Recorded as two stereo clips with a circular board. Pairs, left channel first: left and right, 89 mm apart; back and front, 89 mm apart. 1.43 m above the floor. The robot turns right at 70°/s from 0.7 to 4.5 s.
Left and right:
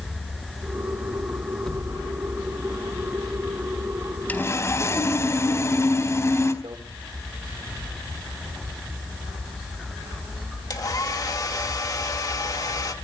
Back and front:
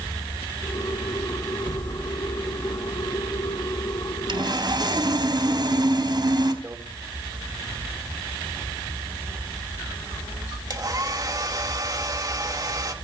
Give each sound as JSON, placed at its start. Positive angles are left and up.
{"t": 1.6, "sound": "an explosion", "azimuth_deg": 5, "distance_m": 3.5}
{"t": 4.3, "sound": "sawing", "azimuth_deg": 20, "distance_m": 4.0}
{"t": 6.6, "sound": "a microwave", "azimuth_deg": -65, "distance_m": 4.0}
{"t": 10.7, "sound": "a hair dryer", "azimuth_deg": 45, "distance_m": 2.5}